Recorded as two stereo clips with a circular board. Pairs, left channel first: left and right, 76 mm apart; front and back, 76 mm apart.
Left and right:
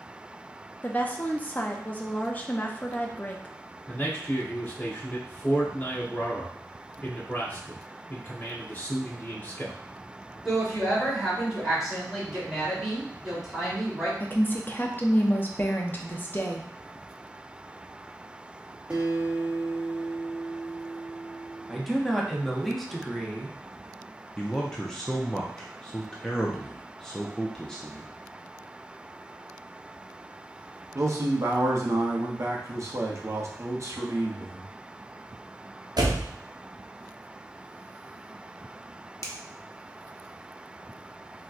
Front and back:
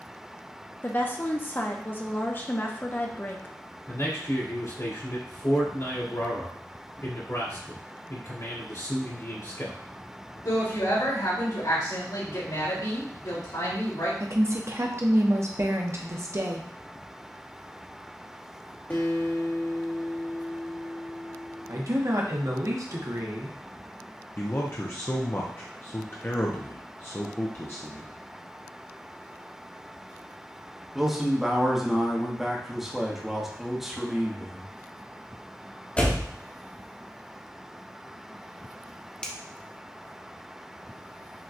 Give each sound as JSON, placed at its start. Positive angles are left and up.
{"t": 0.8, "sound": "a woman speaking", "azimuth_deg": 40, "distance_m": 0.6}
{"t": 3.9, "sound": "a man speaking", "azimuth_deg": 30, "distance_m": 2.0}
{"t": 10.4, "sound": "a woman speaking", "azimuth_deg": -5, "distance_m": 2.5}
{"t": 14.2, "sound": "a woman speaking", "azimuth_deg": 145, "distance_m": 0.7}
{"t": 18.9, "sound": "a guitar", "azimuth_deg": -40, "distance_m": 1.2}
{"t": 21.7, "sound": "a man speaking", "azimuth_deg": 180, "distance_m": 0.8}
{"t": 24.4, "sound": "a man speaking", "azimuth_deg": 15, "distance_m": 0.6}
{"t": 30.9, "sound": "a man speaking", "azimuth_deg": -95, "distance_m": 0.9}
{"t": 36.0, "sound": "a door slam", "azimuth_deg": -70, "distance_m": 0.7}
{"t": 39.2, "sound": "a finger snap", "azimuth_deg": 70, "distance_m": 0.7}